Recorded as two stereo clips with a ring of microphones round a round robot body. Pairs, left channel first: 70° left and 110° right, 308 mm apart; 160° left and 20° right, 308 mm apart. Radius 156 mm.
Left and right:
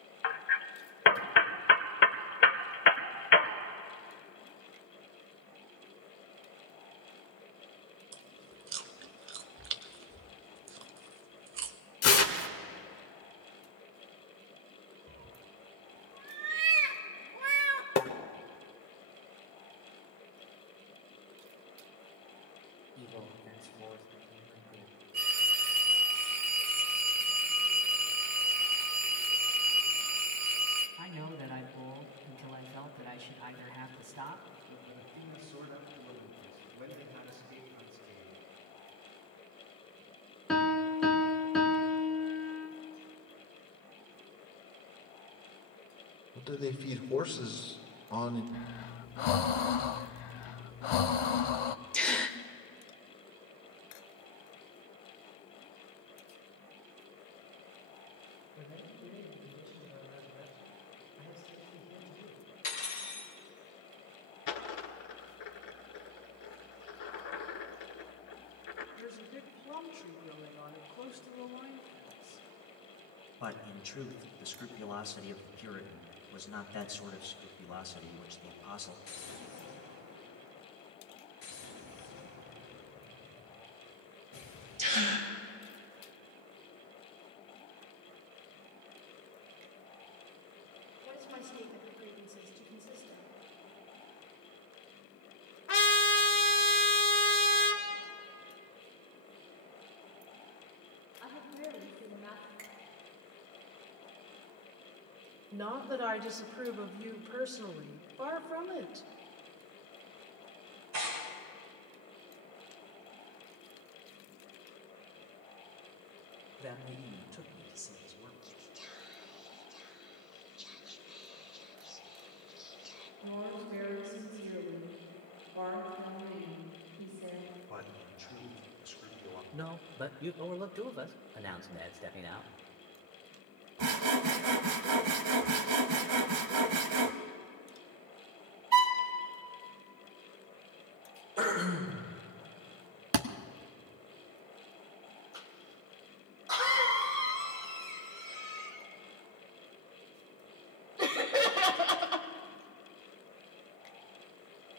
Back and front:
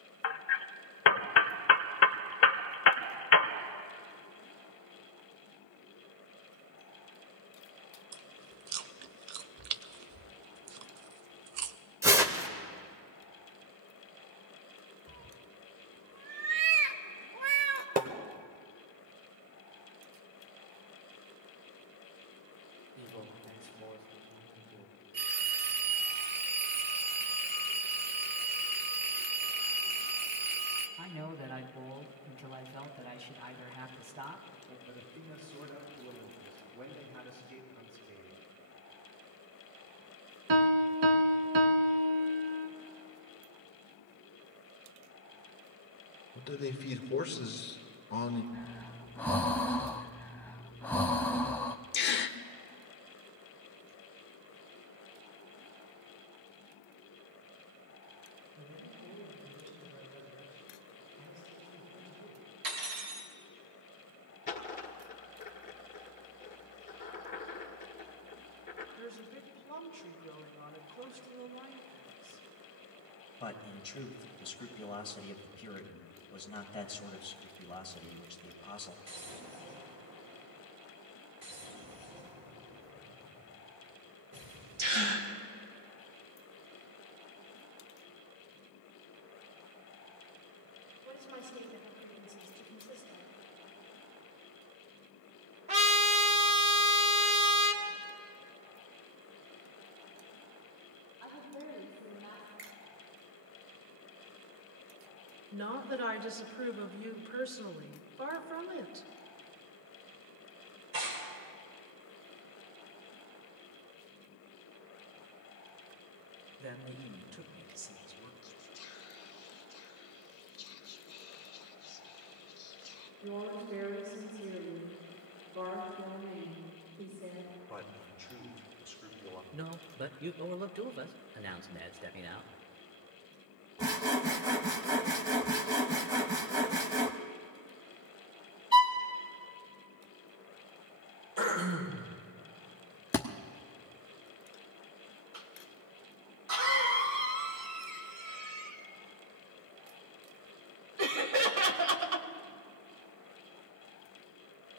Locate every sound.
0.2 s hammering: 120° left, 0.6 m
8.1 s chewing: 60° right, 0.5 m
12.0 s tearing paper: 55° left, 0.8 m
15.1 s a cat meowing: 65° right, 0.6 m
17.9 s a splash: 30° left, 1.3 m
22.9 s a man speaking: 25° right, 6.5 m
25.1 s a phone ringing: 80° right, 1.0 m
31.0 s a man speaking: 95° right, 2 m
34.9 s a man speaking: 60° right, 4.5 m
40.5 s a piano: 20° right, 1.4 m
46.4 s a man speaking: 130° left, 1.1 m
48.5 s breathing: 75° left, 0.6 m
51.9 s a gasp: 150° left, 0.8 m
58.5 s a man speaking: 25° right, 6.5 m
62.6 s cutlery clinking: straight ahead, 4 m
64.5 s a dropped coin: 90° left, 1.8 m
69.0 s a woman speaking: 25° left, 3 m
73.4 s a man speaking: 85° left, 2.5 m
79.0 s an explosion: 30° left, 4.5 m
84.8 s a gasp: 50° right, 3 m
91.0 s a woman speaking: straight ahead, 7 m
95.7 s a trumpet: 35° left, 1.4 m
101.2 s a woman speaking: 25° right, 5 m
102.6 s a finger snap: 75° right, 1.9 m
105.5 s a woman speaking: 40° right, 1.6 m
110.9 s tearing paper: 75° right, 7.5 m
116.6 s a man speaking: 35° right, 1.7 m
118.4 s whispering: 160° left, 1.1 m
123.2 s a woman speaking: 70° right, 6 m
127.7 s a man speaking: 60° left, 2.5 m
129.5 s a man speaking: 45° right, 0.8 m
133.8 s sawing: 100° right, 1.0 m
138.7 s a violin: 100° right, 2.5 m
141.4 s throat clearing: 45° right, 4.5 m
143.1 s a thud: 120° right, 1.0 m
145.3 s a cough: 35° right, 2.5 m
151.0 s laughter: 40° right, 1.9 m